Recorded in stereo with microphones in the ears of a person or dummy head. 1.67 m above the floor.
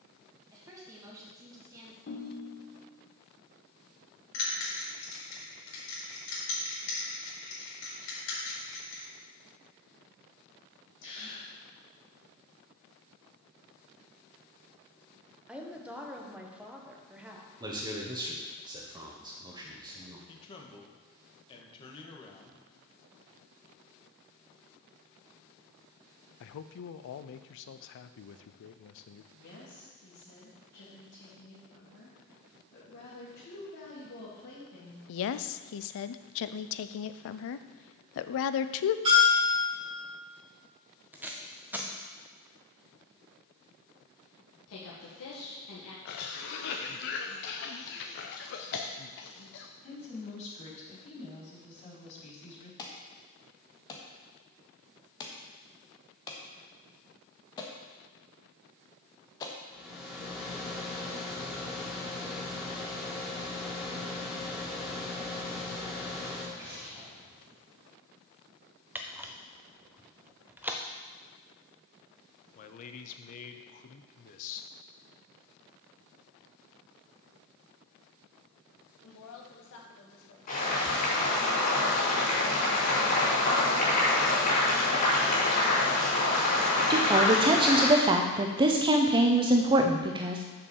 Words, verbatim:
I am the daughter of my father, perhaps. Let us hear the history, said Franz, motionless and mute. He trembled, and turning around, I hope you will all make yourselves happy with your greatness and your... Yes, he said, gently taking it from her, but rather too valuable a plaything. Yes, he said, gently taking it from her, but rather too... Take up the fish and act... Hence in most groups, the females of the son of the species with... lady's maid couldn't miss. The moral philosophical discourse. To call attention to the fact that this campaign was important because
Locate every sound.
0.5 s a woman speaking: 20° right (ahead or behind), 2.5 m
2.1 s a ringtone: 40° left (ahead or behind), 1.2 m
4.3 s a bell: 80° left, 4 m
11.0 s a gasp: 70° left (ahead or behind), 4 m
15.5 s a woman speaking: 5° right (ahead or behind), 1.3 m
17.6 s a man speaking: 20° right (ahead or behind), 1.1 m
20.3 s a man speaking: 25° left (ahead or behind), 1.5 m
26.4 s a man speaking: 65° left (ahead or behind), 0.5 m
29.3 s a woman speaking: 60° left (ahead or behind), 2.5 m
35.1 s a woman speaking: 75° left (ahead or behind), 0.5 m
39.0 s a bell: 15° right (ahead or behind), 1.4 m
41.1 s tape being pulled: 10° right (ahead or behind), 0.9 m
44.7 s a woman speaking: 85° left, 1.6 m
46.0 s a cough: 50° left (ahead or behind), 0.7 m
49.8 s a woman speaking: 40° left (ahead or behind), 3.5 m
52.8 s an alarm: 20° left (ahead or behind), 1.3 m
59.7 s a rattle: 5° left (ahead or behind), 1.9 m
66.6 s an explosion: 15° right (ahead or behind), 1.6 m
69.0 s a camera shutter: 5° right (ahead or behind), 0.6 m
72.5 s a man speaking: 45° left (ahead or behind), 0.8 m
79.0 s a woman speaking: 70° left (ahead or behind), 1.8 m
80.5 s boiling: 50° left (ahead or behind), 4.5 m
86.9 s a woman speaking: 20° right (ahead or behind), 0.9 m